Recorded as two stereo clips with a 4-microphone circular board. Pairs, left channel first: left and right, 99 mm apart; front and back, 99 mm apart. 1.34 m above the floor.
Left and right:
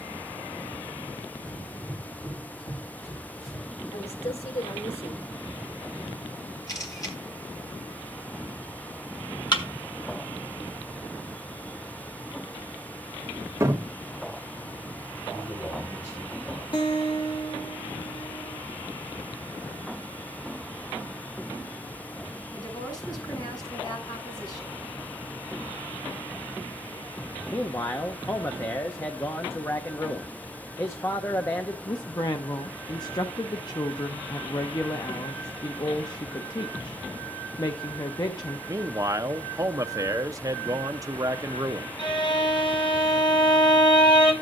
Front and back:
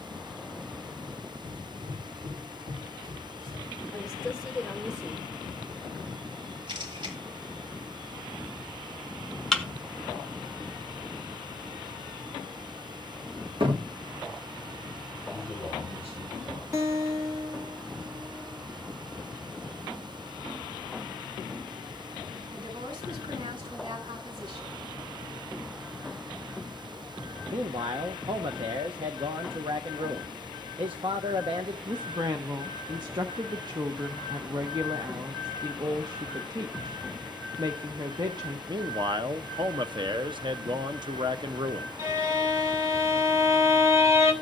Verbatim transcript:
I'm still seated on the seat. Was pronounced without opposition. Meanwhile, home affairs had gone to rack and ruin. His father abandoned... Miss Branwell instructed the children at regular hours in all she could teach, making her bedtime. Meanwhile, home affairs had gone to rack and ruin.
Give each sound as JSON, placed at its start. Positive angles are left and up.
{"t": 1.4, "sound": "running footsteps", "azimuth_deg": 165, "distance_m": 6.5}
{"t": 3.9, "sound": "a woman speaking", "azimuth_deg": 95, "distance_m": 2.5}
{"t": 6.7, "sound": "a camera shutter", "azimuth_deg": 145, "distance_m": 1.9}
{"t": 9.5, "sound": "a thud", "azimuth_deg": 85, "distance_m": 1.3}
{"t": 13.6, "sound": "a cupboard door", "azimuth_deg": -150, "distance_m": 0.9}
{"t": 15.3, "sound": "a man speaking", "azimuth_deg": 165, "distance_m": 8.5}
{"t": 16.7, "sound": "a guitar", "azimuth_deg": 120, "distance_m": 2.0}
{"t": 22.5, "sound": "a woman speaking", "azimuth_deg": 140, "distance_m": 7.0}
{"t": 27.5, "sound": "a man speaking", "azimuth_deg": 150, "distance_m": 0.7}
{"t": 31.9, "sound": "a woman speaking", "azimuth_deg": 135, "distance_m": 0.8}
{"t": 38.7, "sound": "a man speaking", "azimuth_deg": -145, "distance_m": 0.6}
{"t": 42.0, "sound": "a violin", "azimuth_deg": 125, "distance_m": 2.5}